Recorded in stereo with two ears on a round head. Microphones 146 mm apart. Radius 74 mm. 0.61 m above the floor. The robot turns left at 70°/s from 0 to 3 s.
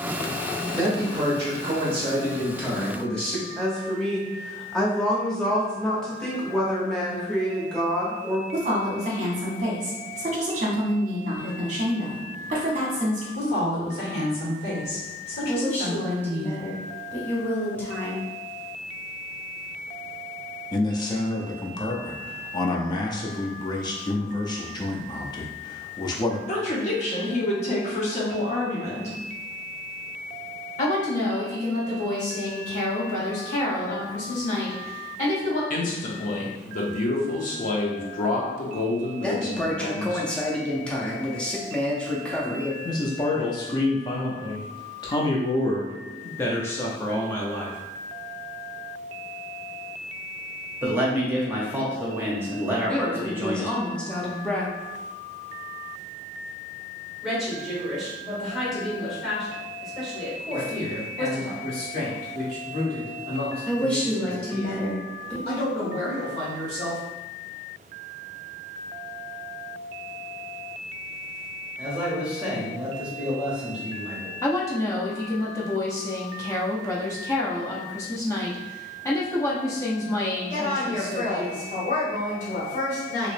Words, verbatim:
That departure coincided in time with a sick. As for me, I've long resolved not to think whether man created God or... Withal, it was a handsome face, such as a gentleman need not have been ashamed of. But for that since... Withal, it was a handsome face, such as a gentleman need better, but your will in time. In the center of the compartment, on a massively braced universal joint mounting, was what a contradiction he would take for simple argument. I want to know if you can let the boys sing Carol Brothers Carol on Christmas night, and if the... Instantly, the beautiful slave dropped the golden... That departure coincided in time with a sick man's recovery. Missus Bartle screamed violently. Tommy roared. Better suffer all my life. But let me give my fault to the winds, and let our hearts be joyous. Almost out of breath. Wretched gibberish, but the height of English fashion, especially at court. Fear and restraint, which rooted amongst... I wish you liked him better. I don't know where you'll find yourself. As I was saying, let this be a lesson to you, my boy. I want to know if you can let the boys sing Carol Brothers Carol on Christmas night, and if the one who sings my angel... Get on your frills, for we're going to a first night.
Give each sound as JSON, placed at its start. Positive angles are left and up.
{"t": 0.8, "sound": "a man speaking", "azimuth_deg": -30, "distance_m": 1.1}
{"t": 3.6, "sound": "a woman speaking", "side_deg": 5, "distance_m": 1.1}
{"t": 8.5, "sound": "a woman speaking", "side_deg": -45, "distance_m": 1.2}
{"t": 13.3, "sound": "a woman speaking", "side_deg": 65, "distance_m": 1.7}
{"t": 15.5, "sound": "a woman speaking", "side_deg": 10, "distance_m": 1.6}
{"t": 20.7, "sound": "a man speaking", "side_deg": 25, "distance_m": 0.5}
{"t": 26.5, "sound": "a woman speaking", "side_deg": 45, "distance_m": 1.1}
{"t": 30.8, "sound": "a woman speaking", "side_deg": 50, "distance_m": 1.9}
{"t": 35.7, "sound": "a man speaking", "side_deg": 55, "distance_m": 0.9}
{"t": 39.2, "sound": "a man speaking", "side_deg": 5, "distance_m": 0.7}
{"t": 42.9, "sound": "a man speaking", "side_deg": 25, "distance_m": 0.6}
{"t": 46.4, "sound": "a man speaking", "side_deg": 15, "distance_m": 0.6}
{"t": 50.8, "sound": "a man speaking", "side_deg": -15, "distance_m": 0.9}
{"t": 52.8, "sound": "a woman speaking", "side_deg": 5, "distance_m": 0.7}
{"t": 57.2, "sound": "a woman speaking", "side_deg": 0, "distance_m": 1.6}
{"t": 60.5, "sound": "a man speaking", "side_deg": 55, "distance_m": 1.7}
{"t": 63.7, "sound": "a woman speaking", "side_deg": 5, "distance_m": 1.3}
{"t": 65.5, "sound": "a woman speaking", "side_deg": 45, "distance_m": 1.6}
{"t": 71.8, "sound": "a man speaking", "side_deg": -10, "distance_m": 1.1}
{"t": 74.4, "sound": "a woman speaking", "side_deg": 20, "distance_m": 0.7}
{"t": 80.5, "sound": "a woman speaking", "side_deg": 50, "distance_m": 1.9}